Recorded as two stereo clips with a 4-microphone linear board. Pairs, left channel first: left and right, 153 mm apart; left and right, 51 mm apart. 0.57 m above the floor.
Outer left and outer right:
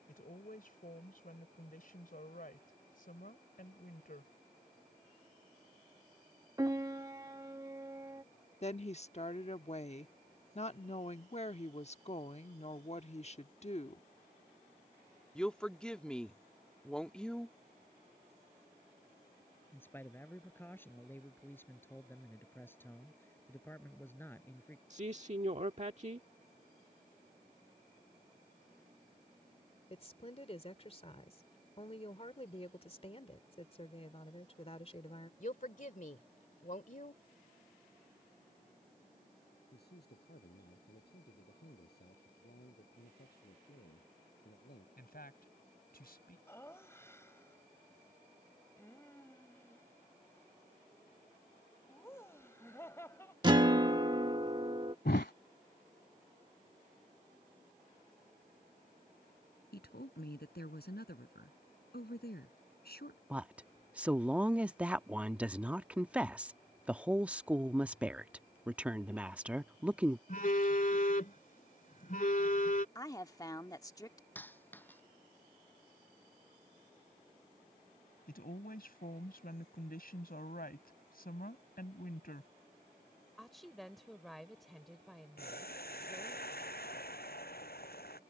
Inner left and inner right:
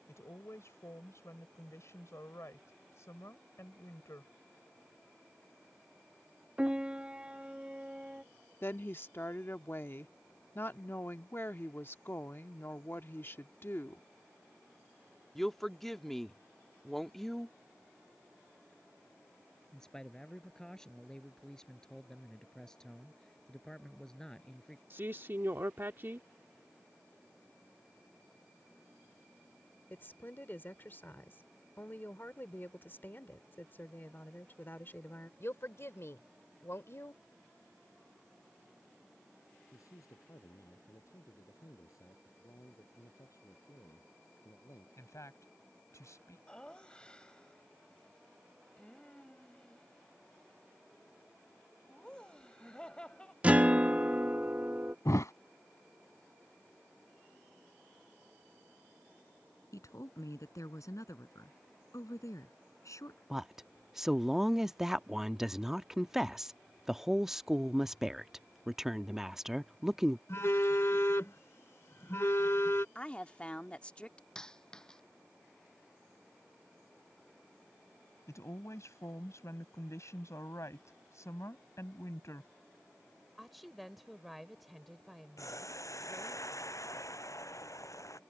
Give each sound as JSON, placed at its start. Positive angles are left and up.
{"t": 0.1, "sound": "a woman speaking", "side_deg": 60}
{"t": 6.6, "sound": "a piano", "side_deg": -20}
{"t": 8.6, "sound": "a woman speaking", "side_deg": 45}
{"t": 15.3, "sound": "a woman speaking", "side_deg": 5}
{"t": 19.7, "sound": "a man speaking", "side_deg": 15}
{"t": 24.9, "sound": "a man speaking", "side_deg": -45}
{"t": 29.9, "sound": "a woman speaking", "side_deg": 40}
{"t": 35.4, "sound": "a woman speaking", "side_deg": 50}
{"t": 39.7, "sound": "a man speaking", "side_deg": 80}
{"t": 45.0, "sound": "a man speaking", "side_deg": 70}
{"t": 46.5, "sound": "laughter", "side_deg": 15}
{"t": 53.4, "sound": "a guitar", "side_deg": -25}
{"t": 55.0, "sound": "a thud", "side_deg": 80}
{"t": 59.7, "sound": "a woman speaking", "side_deg": 80}
{"t": 63.3, "sound": "a woman speaking", "side_deg": -5}
{"t": 70.3, "sound": "a phone buzzing", "side_deg": 55}
{"t": 73.0, "sound": "a woman speaking", "side_deg": 25}
{"t": 74.3, "sound": "a dropped coin", "side_deg": 10}
{"t": 78.3, "sound": "a woman speaking", "side_deg": 65}
{"t": 83.4, "sound": "a woman speaking", "side_deg": 0}
{"t": 85.4, "sound": "boiling", "side_deg": 70}